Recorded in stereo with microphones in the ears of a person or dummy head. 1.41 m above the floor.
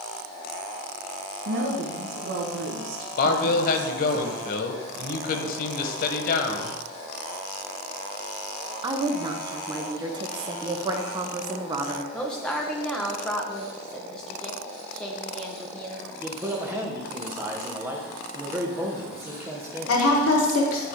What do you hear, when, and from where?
1.4 s a woman speaking: 75° right (ahead or behind), 1.1 m
3.2 s a man speaking: 60° left (ahead or behind), 1.0 m
8.8 s a woman speaking: 30° right (ahead or behind), 0.7 m
12.1 s a woman speaking: centre (ahead or behind), 0.9 m
16.2 s a man speaking: 20° right (ahead or behind), 1.0 m
19.9 s a woman speaking: 80° left, 1.3 m